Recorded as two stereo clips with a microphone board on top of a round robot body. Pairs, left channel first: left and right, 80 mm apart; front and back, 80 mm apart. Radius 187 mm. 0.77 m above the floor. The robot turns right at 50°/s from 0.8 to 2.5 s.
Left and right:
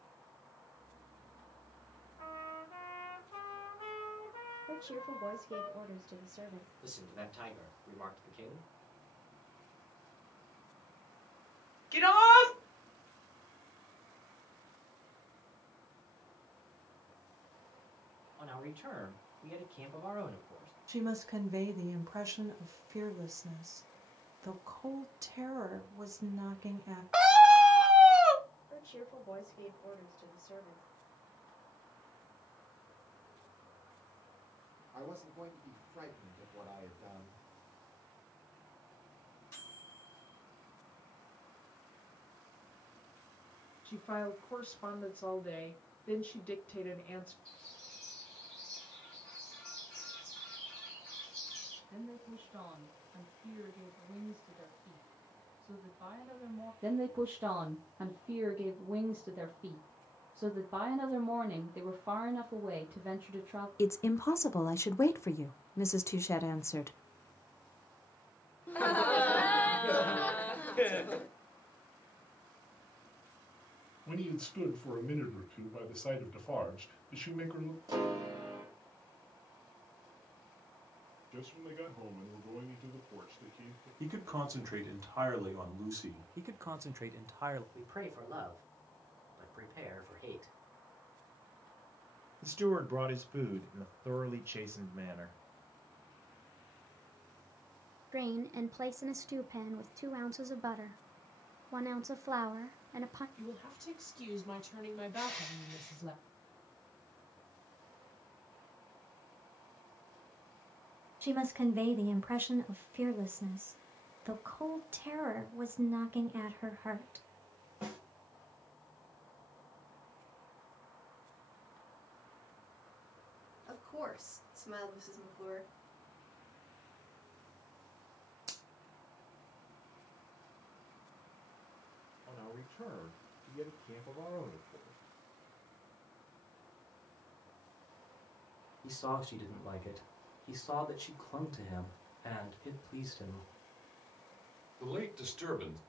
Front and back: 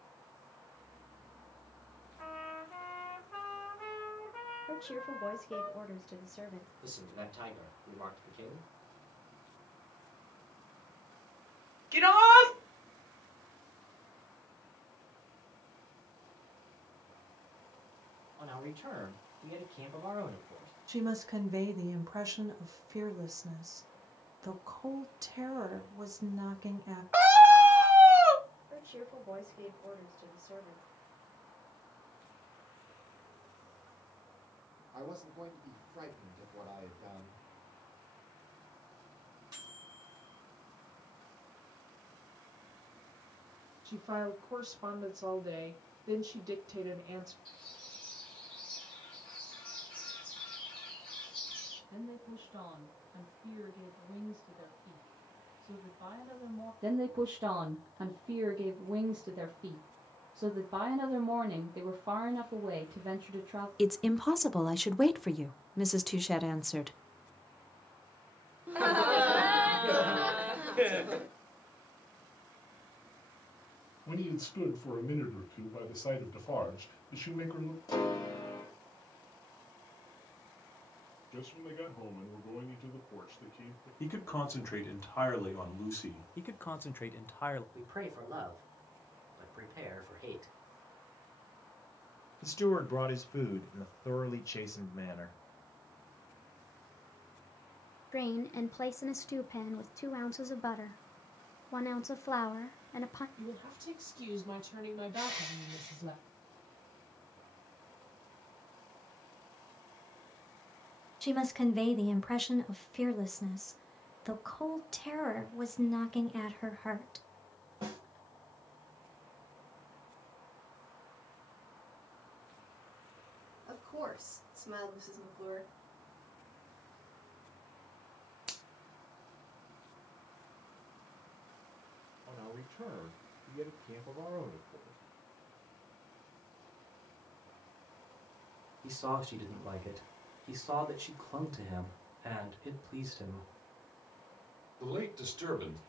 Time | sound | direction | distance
2.2 | a trumpet | 60° left | 0.7 m
4.7 | a woman speaking | 85° right | 0.6 m
6.8 | a man speaking | 165° right | 1.6 m
11.9 | a shout | 135° left | 1.9 m
18.4 | a man speaking | 160° right | 2 m
20.9 | a woman speaking | 135° right | 0.8 m
27.1 | a scream | 155° right | 0.8 m
28.7 | a woman speaking | 140° left | 1.9 m
34.9 | a man speaking | 150° right | 1.3 m
39.5 | a microwave | 140° left | 1.5 m
43.9 | a woman speaking | 155° left | 1.0 m
47.5 | a bird | 15° left | 0.9 m
51.9 | a woman speaking | 160° right | 2.5 m
56.8 | a woman speaking | 150° right | 0.8 m
63.8 | a woman speaking | 90° left | 0.5 m
68.7 | laughter | 135° left | 0.7 m
74.1 | a man speaking | 15° left | 1.5 m
77.9 | a piano | 45° right | 0.7 m
81.3 | a man speaking | 40° right | 0.9 m
84.0 | a man speaking | 50° right | 1.1 m
86.4 | a man speaking | 55° right | 0.5 m
87.7 | a man speaking | 140° right | 1.2 m
92.4 | a man speaking | 40° right | 0.8 m
98.1 | a woman speaking | 45° right | 0.5 m
103.4 | a woman speaking | 175° left | 2 m
105.1 | crushing | 155° left | 0.6 m
111.2 | a woman speaking | 85° right | 0.8 m
117.8 | a snare drum | 165° right | 2 m
123.7 | a woman speaking | 175° right | 1.9 m
128.5 | a finger snap | 100° right | 0.8 m
132.3 | a man speaking | 150° left | 0.7 m
138.8 | a man speaking | 130° left | 1.3 m
144.8 | a man speaking | 170° right | 2 m